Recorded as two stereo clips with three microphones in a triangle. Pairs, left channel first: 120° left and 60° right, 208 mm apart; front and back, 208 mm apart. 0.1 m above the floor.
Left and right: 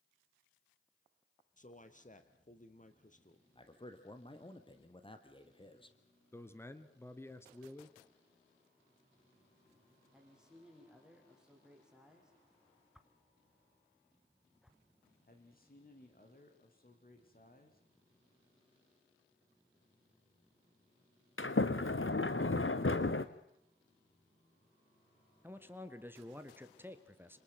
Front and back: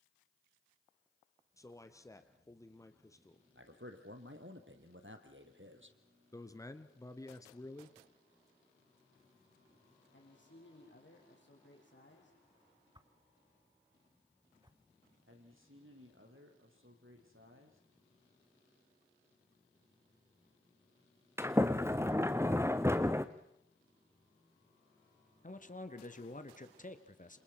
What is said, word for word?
So I sat, holding my pistol. I prefer to form my own opinion without the aid of his. Those men? Bobby asked wearily. Have you seen any other of so great size? Have you seen any other of so great size? How much longer does your water trip take, Professor?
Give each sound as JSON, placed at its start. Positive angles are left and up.
{"t": 1.6, "sound": "a man speaking", "azimuth_deg": 75, "distance_m": 2.5}
{"t": 3.5, "sound": "a man speaking", "azimuth_deg": -175, "distance_m": 3.0}
{"t": 6.3, "sound": "a man speaking", "azimuth_deg": 55, "distance_m": 1.6}
{"t": 10.1, "sound": "a man speaking", "azimuth_deg": 25, "distance_m": 7.0}
{"t": 12.9, "sound": "a whoosh", "azimuth_deg": -145, "distance_m": 1.2}
{"t": 15.3, "sound": "a man speaking", "azimuth_deg": 165, "distance_m": 5.5}
{"t": 21.4, "sound": "a sliding door", "azimuth_deg": 100, "distance_m": 1.5}
{"t": 25.4, "sound": "a man speaking", "azimuth_deg": 15, "distance_m": 1.7}